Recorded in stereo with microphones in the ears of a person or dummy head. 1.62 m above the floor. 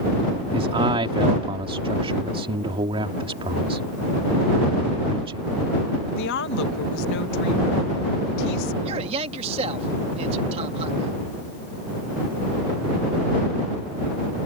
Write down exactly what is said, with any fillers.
His eye fell upon a structure that seemed to hold out this promise. The onlooker was no dreamer. He's... You're a Yank yourself, answered Tom Huntley.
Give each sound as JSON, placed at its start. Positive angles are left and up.
{"t": 0.5, "sound": "a man speaking", "side_deg": -25}
{"t": 6.1, "sound": "a woman speaking", "side_deg": 65}
{"t": 8.8, "sound": "a man speaking", "side_deg": -35}